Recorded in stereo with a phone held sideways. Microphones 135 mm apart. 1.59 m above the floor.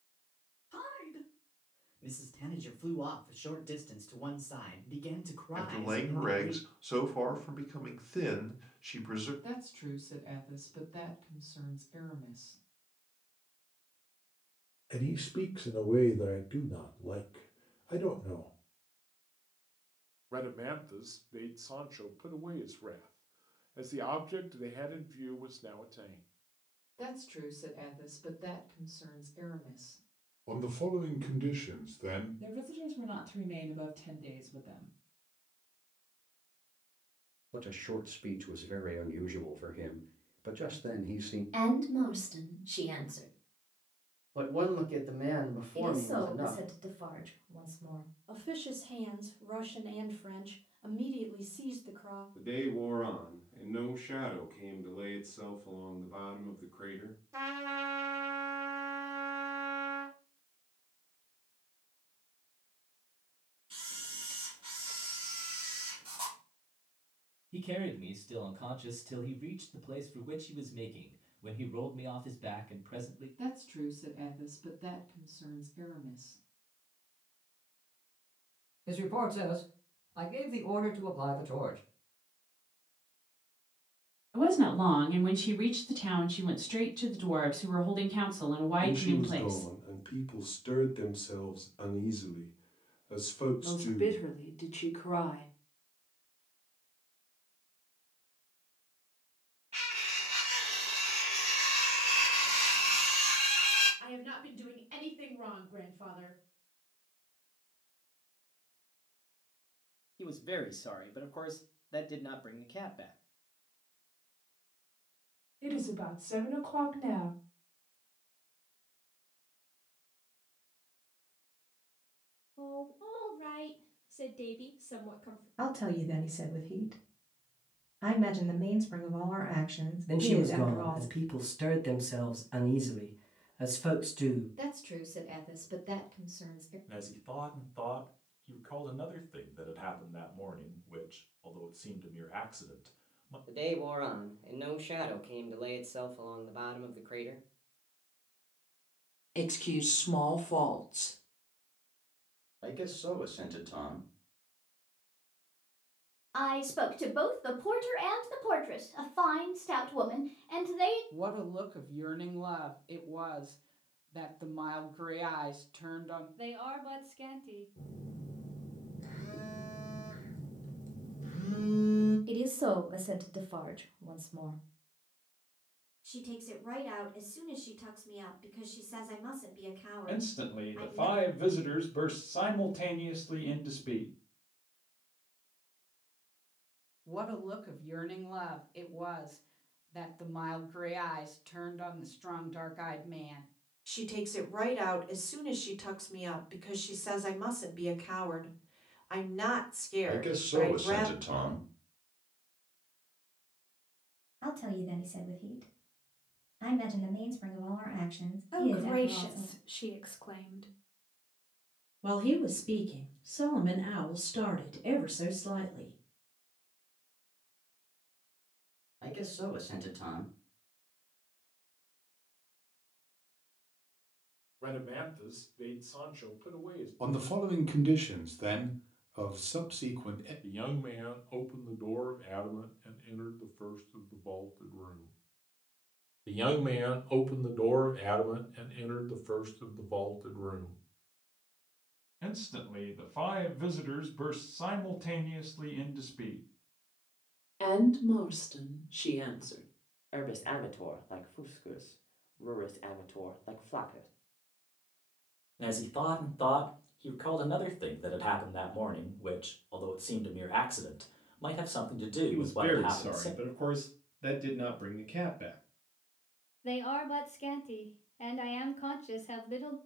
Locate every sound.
0.7 s a man speaking: 10° left (ahead or behind), 1.1 m
5.5 s a man speaking: centre (ahead or behind), 0.9 m
9.4 s a woman speaking: 50° right (ahead or behind), 2.0 m
14.9 s a man speaking: 35° left (ahead or behind), 0.6 m
20.3 s a man speaking: 25° right (ahead or behind), 0.5 m
27.0 s a woman speaking: 25° right (ahead or behind), 1.6 m
30.5 s a man speaking: 80° right, 0.6 m
32.4 s a woman speaking: 65° right (ahead or behind), 2 m
37.5 s a man speaking: 80° right, 0.7 m
41.5 s a woman speaking: 65° right (ahead or behind), 1.4 m
44.4 s a man speaking: 80° right, 1.2 m
45.8 s a woman speaking: 75° right (ahead or behind), 1.3 m
48.3 s a woman speaking: 45° right (ahead or behind), 0.9 m
52.4 s a man speaking: 10° right (ahead or behind), 1.7 m
57.3 s a trumpet: 20° right (ahead or behind), 0.6 m
63.7 s a camera shutter: 40° right (ahead or behind), 1.3 m
67.5 s a man speaking: 65° right (ahead or behind), 2 m
73.4 s a woman speaking: 65° right (ahead or behind), 2.5 m
78.9 s a man speaking: 40° right (ahead or behind), 1.9 m
84.3 s a woman speaking: 35° right (ahead or behind), 2.0 m
88.8 s a man speaking: 40° left (ahead or behind), 0.9 m
93.6 s a woman speaking: 55° left (ahead or behind), 0.7 m
99.7 s cutlery clinking: 50° right (ahead or behind), 1.3 m
104.0 s a woman speaking: 80° right, 1.1 m
110.2 s a man speaking: 30° left (ahead or behind), 0.5 m
115.6 s a woman speaking: 70° right (ahead or behind), 1.5 m
122.6 s a woman speaking: 60° left (ahead or behind), 0.7 m
125.6 s a woman speaking: 5° right (ahead or behind), 0.8 m
130.1 s a man speaking: 5° right (ahead or behind), 1.5 m
134.6 s a woman speaking: 85° right, 0.8 m
136.9 s a man speaking: centre (ahead or behind), 1.4 m
143.5 s a man speaking: 50° right (ahead or behind), 0.7 m
149.3 s a woman speaking: 65° left (ahead or behind), 0.6 m
152.6 s a man speaking: 40° right (ahead or behind), 1.4 m
156.3 s a woman speaking: 5° left (ahead or behind), 0.6 m
161.1 s a woman speaking: 35° right (ahead or behind), 0.5 m
166.4 s a woman speaking: 50° right (ahead or behind), 0.6 m
167.8 s a phone buzzing: 70° left (ahead or behind), 0.6 m
172.3 s a woman speaking: 40° right (ahead or behind), 0.6 m
176.0 s a woman speaking: 10° right (ahead or behind), 1.8 m
180.1 s a man speaking: 80° left, 1.0 m
187.1 s a woman speaking: centre (ahead or behind), 0.8 m
193.9 s a woman speaking: centre (ahead or behind), 1.1 m
200.1 s a man speaking: 90° right, 1.0 m
204.4 s a woman speaking: 45° right (ahead or behind), 2.0 m
208.5 s a woman speaking: 40° left (ahead or behind), 0.7 m
212.0 s a woman speaking: 75° right (ahead or behind), 1.2 m
219.0 s a man speaking: 55° right (ahead or behind), 2.0 m
224.6 s a man speaking: 60° right (ahead or behind), 1.6 m
227.0 s a man speaking: 50° right (ahead or behind), 0.7 m
230.4 s a man speaking: 10° left (ahead or behind), 0.5 m
236.3 s a man speaking: 5° right (ahead or behind), 1.0 m
242.2 s a man speaking: 5° right (ahead or behind), 1.5 m
247.6 s a woman speaking: 65° left (ahead or behind), 0.8 m
250.1 s a woman speaking: 65° left (ahead or behind), 0.6 m
255.6 s a man speaking: 45° left (ahead or behind), 1.1 m
262.3 s a man speaking: 80° right, 1.3 m
266.6 s a woman speaking: 60° left (ahead or behind), 0.6 m